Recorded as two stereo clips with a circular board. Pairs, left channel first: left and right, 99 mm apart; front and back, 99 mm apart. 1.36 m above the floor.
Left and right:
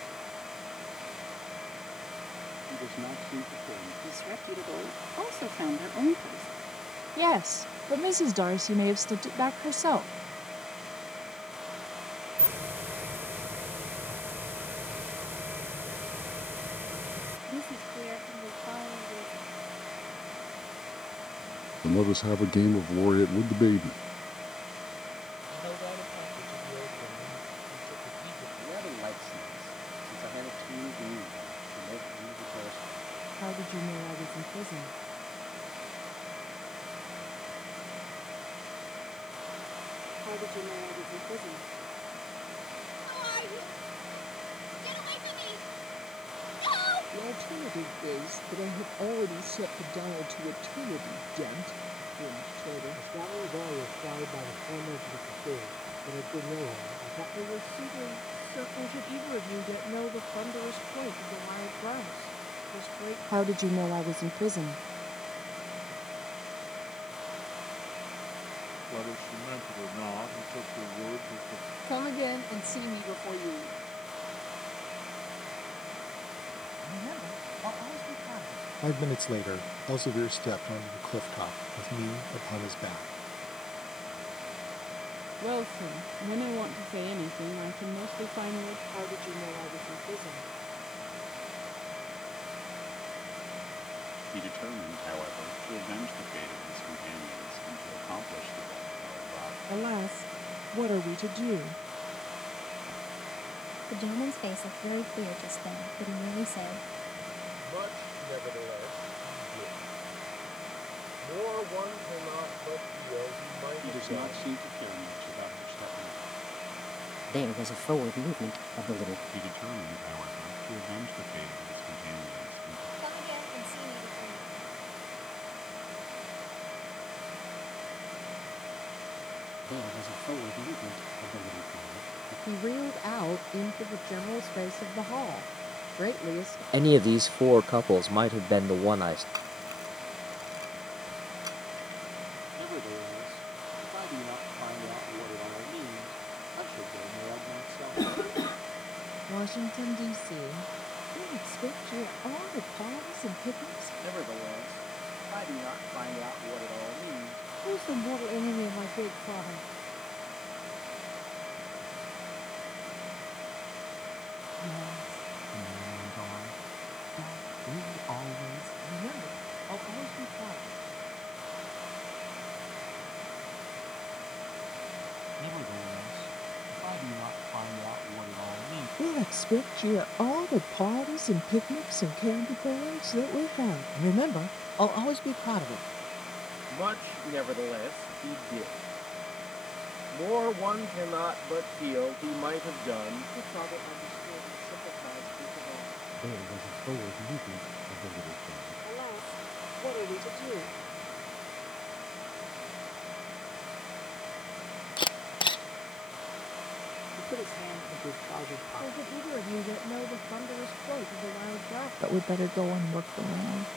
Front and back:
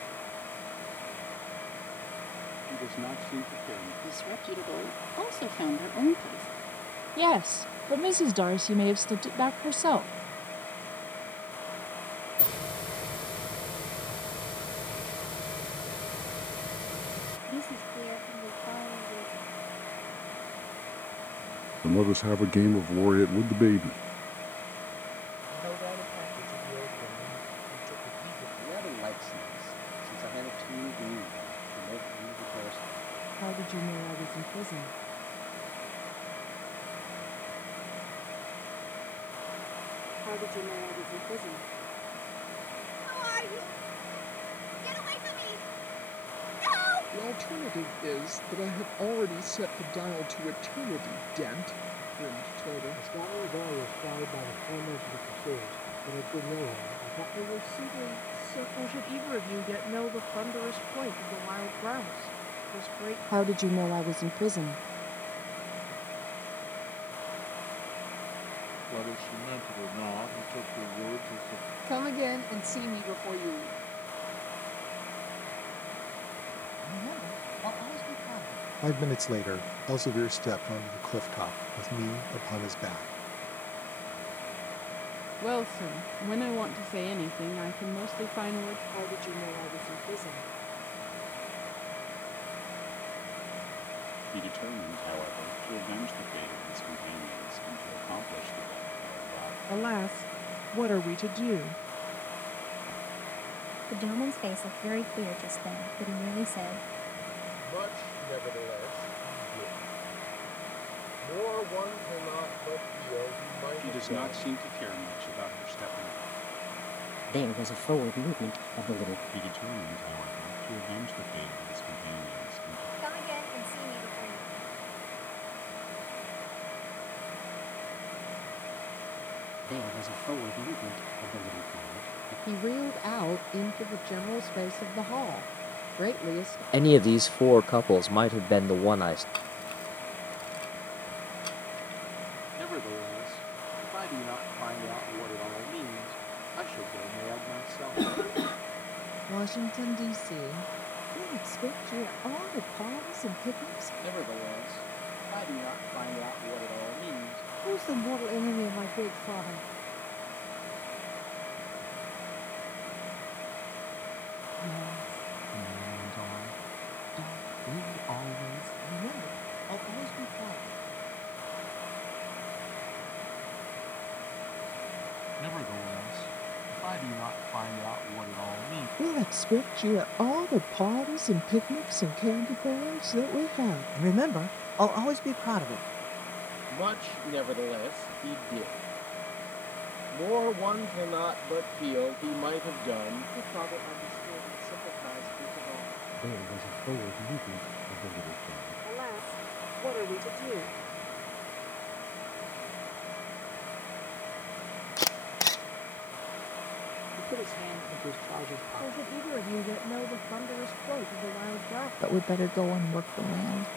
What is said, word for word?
He does not seem to care. Disreputable also found her own place. Yes, but Missus Darcy may have slipped it back herself. This is clear from the following reason. And let us have a game of laureate with the baby. I held out a package of the old woman who took the heat of the rather light snacks, since I had a teeny green one to make you the person. How did you know I was in prison? How did you know I was in prison? How are you? Get away from me! No! The alternative is that I have already set the dial to eternity, Dent. The Scotland Valley is flying by the former of the Cthulhu, but it did no one. They were shooting circles of either of you yet know the thunderous point of the wild grouse. Was great. How did you know I was in prison? Whether she meant it or not, he took the words as the... Come again and see me before you leave. Remember, I'll always be proud of you. Five minutes later, Elzevir stepped onto the cliff top with me upon his back. Well, sir, when I want to say anything, I can mostly find words. How did you know I was in prison? He determined, however, to avenge the fate of his companions and to accomplish the goal of God. Alas, what are we to do? The gentleman's face looked very clear just then, but he merely said, much, nevertheless, he did. More one cannot but feel he might have. He does not seem to care much about his stepmother. There was a forward movement of the little. He determined, however, to avenge the fate of his companions. Come again and see me before you. There was a forward movement of the little crowd. He reeled out into the general space of the hall, greatly astonished. Any of these four couples might have been the one I... Nevertheless, if I do not find out what it all means, I shall go mad myself. Washington, D C I expect you at all the parties and picnics. Nevertheless, if I do not find out what it all means... Who's the mortal enemy of my great father? No. And then went on. Don't we always... Remember, I'll always be proud. Nevertheless, if I do not find out what it all means... We'll expect you at all the parties and picnics and candy parades that we have. And remember, I'll always be proud of it. Much, nevertheless, he did. More one cannot but feel he might have done. His father understood and sympathized with it all. There was a forward movement of the little thing. Alas, what are we to do? He put his hand into his trouser pocket. Or did either of you yet know the thunderous quote of the wild grouse? But we'd better go and work the land.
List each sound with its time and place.
2.7 s a man speaking: 100° right
4.0 s a woman speaking: 30° right
7.2 s a woman speaking: 140° right
12.4 s a hiss: 25° right
17.5 s a woman speaking: 20° right
21.8 s a man speaking: 115° left
25.5 s a woman speaking: 125° left
28.6 s a man speaking: 140° right
33.4 s a woman speaking: 20° left
40.2 s a woman speaking: 115° right
43.1 s a shout: 65° left
47.1 s a woman speaking: 95° right
53.0 s a man speaking: 20° right
57.4 s a woman speaking: 15° left
58.8 s a woman speaking: 105° left
63.3 s a woman speaking: 135° right
68.9 s a man speaking: 30° left
71.9 s a woman speaking: 130° left
76.8 s a man speaking: 30° right
78.8 s a man speaking: 55° left
85.4 s a woman speaking: 90° right
88.9 s a woman speaking: 15° right
94.3 s a man speaking: 10° left
99.7 s a woman speaking: 75° right
103.9 s a woman speaking: 110° left
107.6 s a man speaking: 45° right
113.8 s a man speaking: 90° right
117.3 s a man speaking: 5° left
119.3 s a man speaking: 15° right
123.0 s a woman speaking: 110° right
129.7 s a man speaking: 95° left
132.5 s a woman speaking: 40° left
136.7 s a man speaking: 45° right
139.3 s a camera shutter: 40° right
142.6 s a man speaking: 100° right
147.9 s a cough: 45° left
149.3 s a woman speaking: 45° left
151.2 s a woman speaking: 55° left
154.0 s a man speaking: 30° right
157.7 s a woman speaking: 55° left
164.6 s a man speaking: 30° left
168.8 s a man speaking: 15° right
175.4 s a man speaking: 85° right
179.0 s a woman speaking: 135° left
183.9 s a man speaking: 115° left
186.7 s a man speaking: 160° right
193.3 s a woman speaking: 120° left
196.2 s a man speaking: 10° right
198.8 s a woman speaking: 115° left
205.0 s a camera shutter: 55° left
207.2 s a man speaking: 155° left
208.8 s a woman speaking: 55° left
212.0 s a woman speaking: 50° right